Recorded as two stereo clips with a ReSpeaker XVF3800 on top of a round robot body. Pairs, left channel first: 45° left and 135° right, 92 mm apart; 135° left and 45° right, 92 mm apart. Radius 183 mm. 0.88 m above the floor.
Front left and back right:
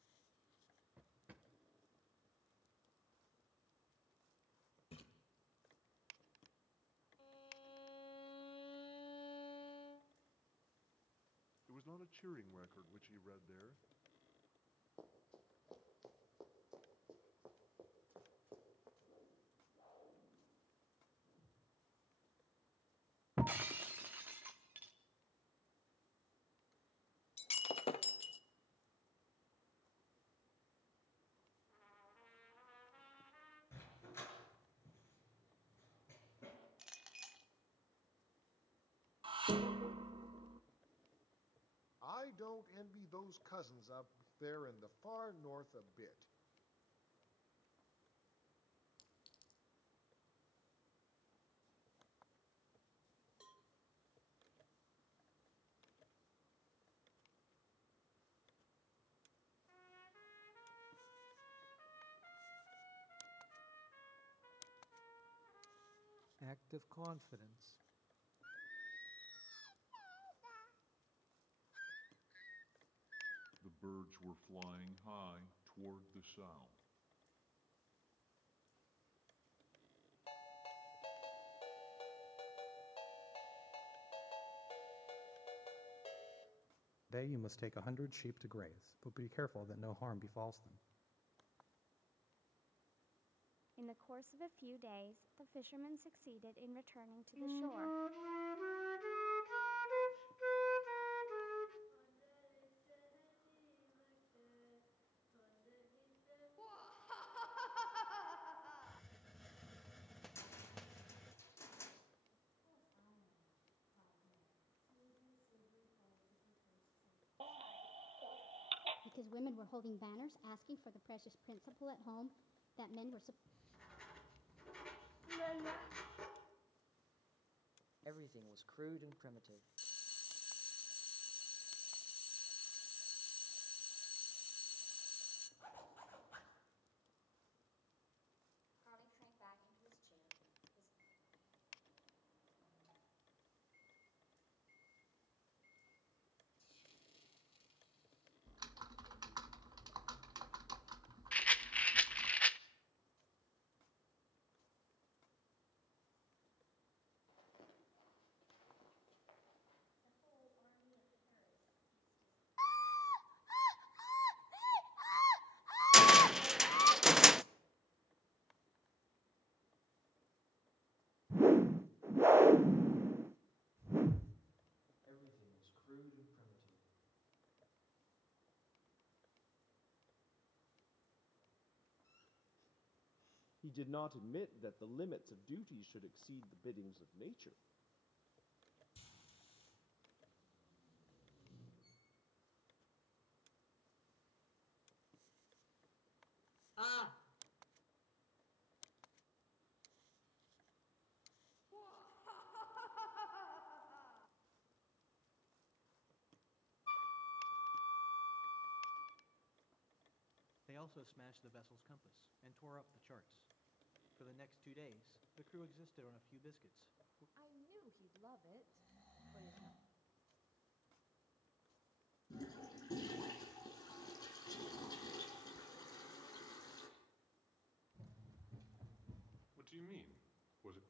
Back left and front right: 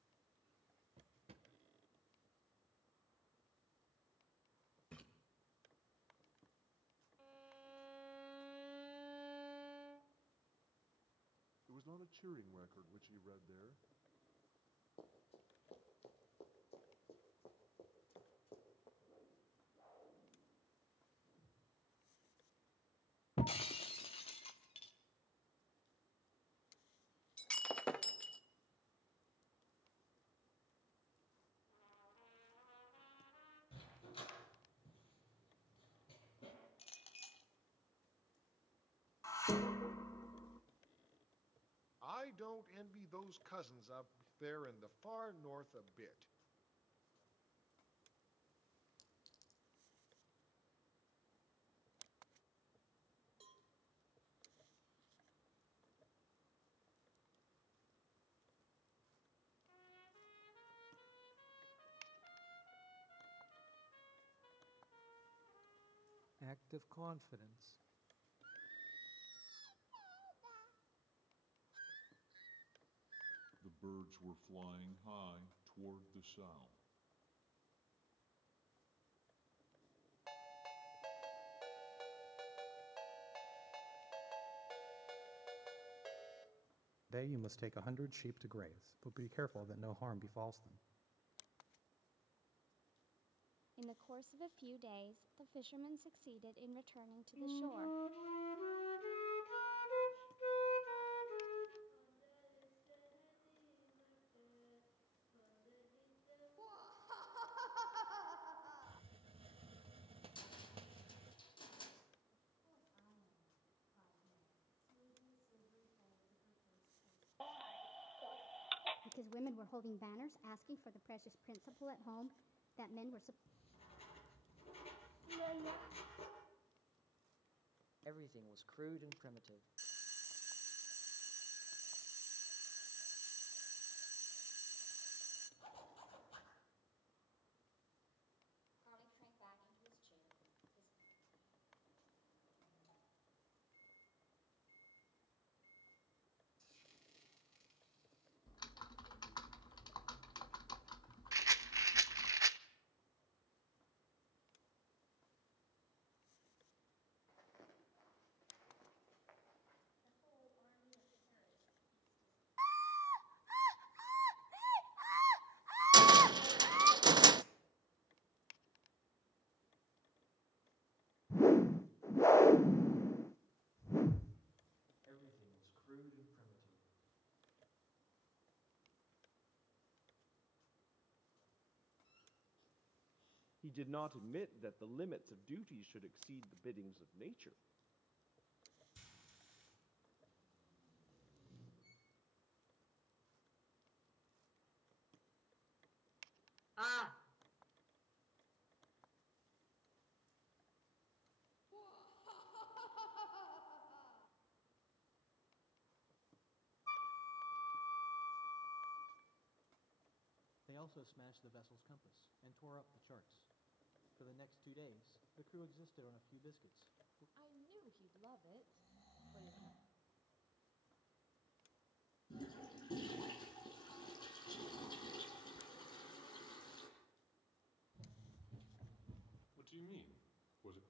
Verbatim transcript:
It was not a cheering record which he read there. I don't envy those cousins up there in the far north a bit. Act of confidence. The birds were flying high toward the sound. Today you must take a hundred sheep to graze, but be careful that no harm befalls them. In the course of a few days, the fisherman succeeded in returning to the shore. Because women were holding banners asking for the precious principle at home that men were supposed. Everything was crude and primitive. Carly shrank back into his chair. His Everything was crude and primitive. He did not admit that the limits of duty should exceed the biddings of nature. Ah! They also smashed the vessel's compass and tore up the charts. For the next two days, the crew existed on a few biscuits. I knew he'd love it, but it's not. What do you mean? Was it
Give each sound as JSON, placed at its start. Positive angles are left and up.
{"t": 1.0, "sound": "a drawer", "azimuth_deg": -60, "distance_m": 1.1}
{"t": 4.9, "sound": "a splash", "azimuth_deg": 55, "distance_m": 2.5}
{"t": 7.2, "sound": "a violin", "azimuth_deg": 30, "distance_m": 1.1}
{"t": 11.7, "sound": "a man speaking", "azimuth_deg": -30, "distance_m": 1.1}
{"t": 15.0, "sound": "running footsteps", "azimuth_deg": 120, "distance_m": 2.0}
{"t": 19.0, "sound": "a whoosh", "azimuth_deg": 80, "distance_m": 6.0}
{"t": 23.4, "sound": "breaking glass", "azimuth_deg": 155, "distance_m": 0.5}
{"t": 27.4, "sound": "breaking glass", "azimuth_deg": 55, "distance_m": 0.8}
{"t": 31.7, "sound": "a trumpet", "azimuth_deg": 125, "distance_m": 4.5}
{"t": 33.7, "sound": "a dog barking", "azimuth_deg": 110, "distance_m": 8.0}
{"t": 36.8, "sound": "a clink", "azimuth_deg": 140, "distance_m": 1.8}
{"t": 39.2, "sound": "dishes clattering", "azimuth_deg": -165, "distance_m": 1.0}
{"t": 42.0, "sound": "a man speaking", "azimuth_deg": 40, "distance_m": 1.1}
{"t": 49.0, "sound": "a clink", "azimuth_deg": 80, "distance_m": 1.3}
{"t": 53.4, "sound": "a cowbell", "azimuth_deg": -55, "distance_m": 3.0}
{"t": 59.7, "sound": "a trumpet", "azimuth_deg": 110, "distance_m": 3.5}
{"t": 66.4, "sound": "a man speaking", "azimuth_deg": -90, "distance_m": 0.8}
{"t": 68.4, "sound": "singing", "azimuth_deg": -30, "distance_m": 0.9}
{"t": 73.6, "sound": "a man speaking", "azimuth_deg": -60, "distance_m": 1.0}
{"t": 80.3, "sound": "a ringtone", "azimuth_deg": 40, "distance_m": 3.5}
{"t": 87.1, "sound": "a man speaking", "azimuth_deg": 0, "distance_m": 0.7}
{"t": 93.8, "sound": "a woman speaking", "azimuth_deg": -70, "distance_m": 0.6}
{"t": 97.4, "sound": "a flute", "azimuth_deg": 140, "distance_m": 1.7}
{"t": 101.9, "sound": "singing", "azimuth_deg": 120, "distance_m": 9.5}
{"t": 106.6, "sound": "laughter", "azimuth_deg": -30, "distance_m": 1.1}
{"t": 108.8, "sound": "a hiss", "azimuth_deg": -40, "distance_m": 1.4}
{"t": 110.3, "sound": "a cupboard door", "azimuth_deg": 105, "distance_m": 3.5}
{"t": 112.3, "sound": "a woman speaking", "azimuth_deg": 75, "distance_m": 7.5}
{"t": 117.4, "sound": "a baby crying", "azimuth_deg": -135, "distance_m": 1.3}
{"t": 119.0, "sound": "a woman speaking", "azimuth_deg": 80, "distance_m": 0.8}
{"t": 123.5, "sound": "writing", "azimuth_deg": 130, "distance_m": 4.0}
{"t": 125.3, "sound": "a child speaking", "azimuth_deg": -35, "distance_m": 1.0}
{"t": 128.1, "sound": "a man speaking", "azimuth_deg": -90, "distance_m": 0.9}
{"t": 129.8, "sound": "a bell", "azimuth_deg": 20, "distance_m": 1.3}
{"t": 135.6, "sound": "a zipper", "azimuth_deg": 115, "distance_m": 6.5}
{"t": 138.8, "sound": "a woman speaking", "azimuth_deg": 105, "distance_m": 5.0}
{"t": 141.0, "sound": "a microwave", "azimuth_deg": 145, "distance_m": 7.5}
{"t": 146.6, "sound": "frying", "azimuth_deg": 55, "distance_m": 7.0}
{"t": 148.5, "sound": "typing on a keyboard", "azimuth_deg": 180, "distance_m": 1.0}
{"t": 151.3, "sound": "a rattle", "azimuth_deg": -20, "distance_m": 1.1}
{"t": 157.3, "sound": "footsteps", "azimuth_deg": 75, "distance_m": 8.0}
{"t": 160.0, "sound": "a woman speaking", "azimuth_deg": 85, "distance_m": 8.5}
{"t": 162.6, "sound": "a scream", "azimuth_deg": 5, "distance_m": 1.2}
{"t": 165.9, "sound": "a cupboard door", "azimuth_deg": -50, "distance_m": 0.5}
{"t": 171.3, "sound": "a whoosh", "azimuth_deg": 175, "distance_m": 0.6}
{"t": 175.1, "sound": "a man speaking", "azimuth_deg": 80, "distance_m": 9.0}
{"t": 182.0, "sound": "a squeak", "azimuth_deg": 105, "distance_m": 9.0}
{"t": 183.6, "sound": "a man speaking", "azimuth_deg": 30, "distance_m": 0.8}
{"t": 188.9, "sound": "frying", "azimuth_deg": 45, "distance_m": 10.0}
{"t": 190.3, "sound": "tape being pulled", "azimuth_deg": 50, "distance_m": 9.0}
{"t": 191.8, "sound": "a violin", "azimuth_deg": 85, "distance_m": 10.0}
{"t": 196.8, "sound": "a scream", "azimuth_deg": 40, "distance_m": 1.2}
{"t": 201.7, "sound": "laughter", "azimuth_deg": 115, "distance_m": 0.9}
{"t": 206.9, "sound": "a flute", "azimuth_deg": 80, "distance_m": 2.0}
{"t": 210.7, "sound": "a man speaking", "azimuth_deg": 125, "distance_m": 1.1}
{"t": 217.4, "sound": "a woman speaking", "azimuth_deg": -80, "distance_m": 1.9}
{"t": 218.7, "sound": "snoring", "azimuth_deg": 125, "distance_m": 9.0}
{"t": 222.3, "sound": "a toilet flushing", "azimuth_deg": 95, "distance_m": 4.5}
{"t": 227.9, "sound": "running footsteps", "azimuth_deg": -75, "distance_m": 2.5}
{"t": 229.6, "sound": "a man speaking", "azimuth_deg": 150, "distance_m": 3.0}